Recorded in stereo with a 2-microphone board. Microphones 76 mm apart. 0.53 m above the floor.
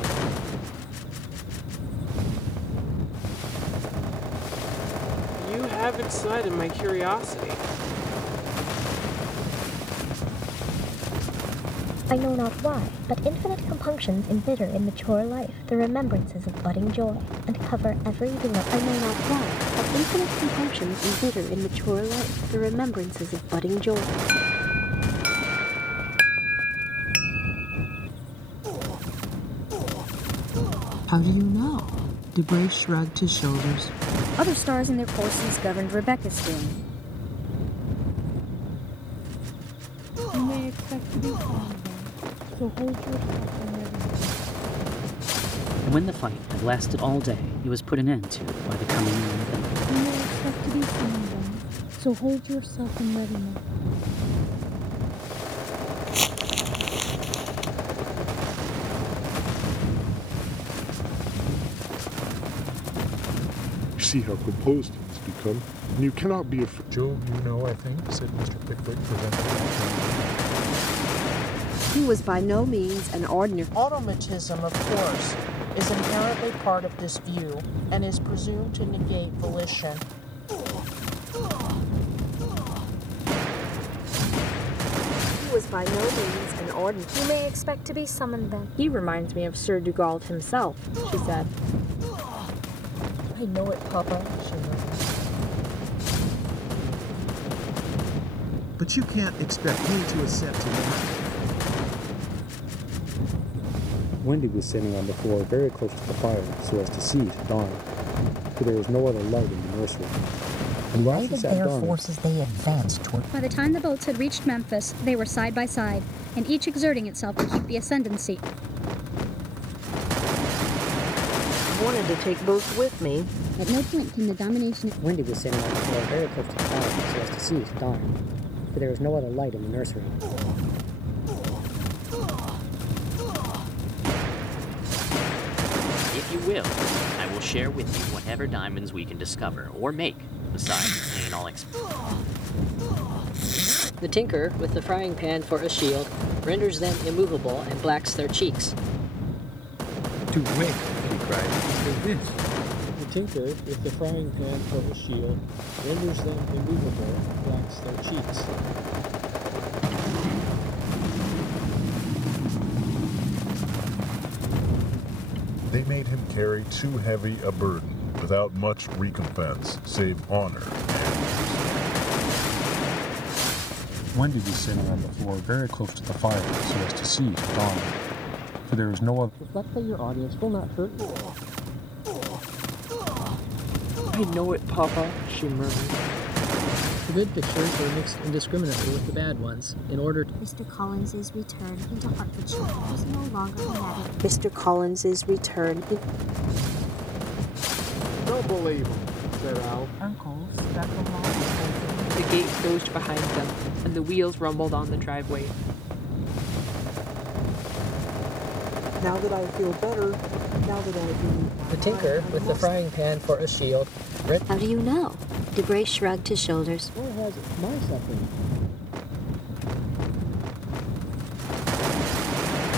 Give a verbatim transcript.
You have incited my curiosity. I know not why, but infinite compunctions embitter in mature life the remembrances of budding joy, and cover every beloved. I know not why, but infinite compunctions embitter in mature life the remembrances of budding joy. How do you know? Dubray shrugged his shoulders. Other stars in their courses governed Rebecca's doing. You may expect to be found. And when the fight had lasted all day, it was put an end to by the coming moon. You may expect to be seen then, so hold yourself in readiness. You see how composed he has become, and you cannot be afraid. Joe, you know, I think, said Mister Pickwick, preventing. He was by no means an ordinary. Automatism, of course, is inherently part of this view and is presumed to negate volition. He was by no means an ordinary. You may expect to be summoned then. He reminds me of Sir Dugald himself, she said. I know it, Papa, she murmured. But you can't expect me to assent to that. Wendy was sitting on the floor very close to the fire so as to see to dawn, for there was no other light in the nursery. And why did their forces they advanced toward? By the time the boats had reached Memphis, they were side by side, and each exerting itself to keep the ascendancy. I wanted to take both with me. At no point came the domination of... Wendy was sitting on the floor very close to the fire so as to see to dawn, for there was no other light in the nursery. If you will, I will share with you whatever diamonds we can discover or make, besides paying all expenses. The tinker, with the frying pan for a shield, renders them immovable and blacks their cheeks. To wait, she cried, for this. The tinker, with the frying pan for a shield, renders them immovable and blacks their cheeks. They made him carry too heavy a burden, without much recompense, save honor and respect. Wendy was sitting on the floor very close to the fire so as to see to dawn, for there was no other... Reflect that your audience will not hurt you. I know it, Papa, she murmured. The good pictures were mixed indiscriminately with the bad ones, in order to... Mister Collins's return into Hertfordshire was no longer a matter. Mister Collins's return in... Don't believe him, said Al. Uncle stuck along. The gate closed behind them, and the wheels rumbled on the driveway. Now that I feel better, now that I do... The tinker, with the frying pan for a shield... Red... How do you know? Dubray shrugged his shoulders. Or has my suffering?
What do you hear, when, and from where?
5.4 s a woman speaking: centre (ahead or behind)
12.1 s a woman speaking: 10° left (ahead or behind)
18.7 s a woman speaking: 10° left (ahead or behind)
24.3 s an alarm: 15° right (ahead or behind)
31.1 s a woman speaking: 60° left (ahead or behind)
34.4 s a woman speaking: 25° right (ahead or behind)
40.3 s a woman speaking: 15° right (ahead or behind)
45.9 s a man speaking: 10° left (ahead or behind)
49.9 s a woman speaking: 75° right (ahead or behind)
56.1 s crumpling: 5° left (ahead or behind)
64.0 s a man speaking: 15° right (ahead or behind)
66.9 s a man speaking: 65° right (ahead or behind)
72.0 s a woman speaking: 5° right (ahead or behind)
73.8 s a woman speaking: 65° left (ahead or behind)
85.4 s a woman speaking: 30° left (ahead or behind)
87.2 s a woman speaking: 45° right (ahead or behind)
88.8 s a woman speaking: 20° left (ahead or behind)
93.3 s a woman speaking: 65° left (ahead or behind)
98.8 s a man speaking: 45° right (ahead or behind)
104.2 s a man speaking: 45° left (ahead or behind)
111.0 s a man speaking: 65° right (ahead or behind)
113.3 s a woman speaking: centre (ahead or behind)
117.4 s a thud: centre (ahead or behind)
121.7 s a woman speaking: 20° left (ahead or behind)
123.6 s a woman speaking: 55° right (ahead or behind)
125.0 s a man speaking: 45° left (ahead or behind)
136.1 s a man speaking: 5° right (ahead or behind)
140.7 s a zipper: 5° right (ahead or behind)
144.0 s a man speaking: 10° right (ahead or behind)
150.3 s a man speaking: 20° left (ahead or behind)
153.0 s a man speaking: 65° right (ahead or behind)
159.8 s a sliding door: 15° right (ahead or behind)
165.7 s a man speaking: 65° left (ahead or behind)
174.1 s a man speaking: 70° left (ahead or behind)
179.4 s a man speaking: 85° left
184.1 s a woman speaking: 20° left (ahead or behind)
187.1 s a man speaking: 80° right
190.4 s a woman speaking: 55° left (ahead or behind)
194.2 s a woman speaking: 45° right (ahead or behind)
198.3 s a man speaking: 45° left (ahead or behind)
200.0 s a woman speaking: 25° right (ahead or behind)
202.2 s a woman speaking: 25° left (ahead or behind)
209.0 s a woman speaking: 55° right (ahead or behind)
211.7 s a man speaking: 50° right (ahead or behind)
214.5 s a woman speaking: 5° left (ahead or behind)
216.9 s a man speaking: 80° left